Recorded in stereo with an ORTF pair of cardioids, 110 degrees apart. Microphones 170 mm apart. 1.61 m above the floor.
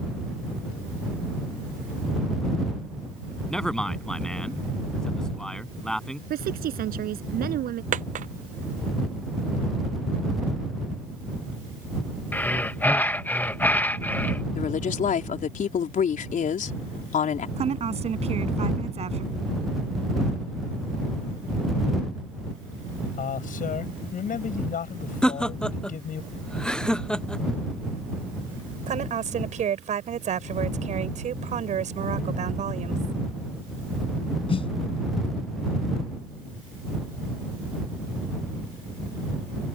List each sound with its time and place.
3.5 s a man speaking: 5° left
6.3 s a woman speaking: 60° right
7.9 s a dropped coin: 50° right
12.3 s breathing: 10° left
14.6 s a woman speaking: 50° left
17.6 s a woman speaking: 40° right
23.2 s a man speaking: 50° left
25.2 s laughter: 5° left
28.9 s a woman speaking: 45° right
34.5 s a snare drum: 35° left